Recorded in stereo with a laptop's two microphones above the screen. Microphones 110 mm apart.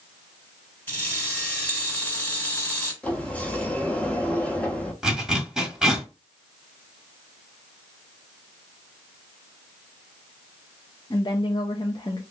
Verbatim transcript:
I'm bending over him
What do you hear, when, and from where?
0.9 s keys jangling: 20° left (ahead or behind), 2 m
3.0 s a sliding door: 10° left (ahead or behind), 0.6 m
5.0 s a zipper: 5° right (ahead or behind), 1.5 m
11.1 s a woman speaking: 40° left (ahead or behind), 0.7 m